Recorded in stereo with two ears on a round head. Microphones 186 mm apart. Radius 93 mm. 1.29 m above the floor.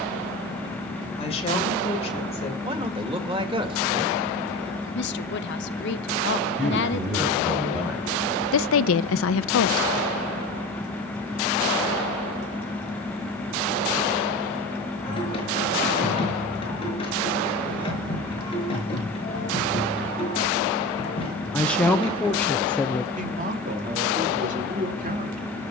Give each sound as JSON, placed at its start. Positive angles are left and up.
{"t": 1.2, "sound": "a woman speaking", "side_deg": 30, "distance_m": 5.0}
{"t": 2.6, "sound": "a man speaking", "side_deg": -25, "distance_m": 2.0}
{"t": 5.0, "sound": "a woman speaking", "side_deg": 55, "distance_m": 1.0}
{"t": 6.6, "sound": "a man speaking", "side_deg": -5, "distance_m": 7.0}
{"t": 8.5, "sound": "a woman speaking", "side_deg": 70, "distance_m": 0.6}
{"t": 15.0, "sound": "singing", "side_deg": 25, "distance_m": 6.0}
{"t": 21.5, "sound": "a woman speaking", "side_deg": 5, "distance_m": 1.0}
{"t": 23.2, "sound": "a man speaking", "side_deg": -40, "distance_m": 2.5}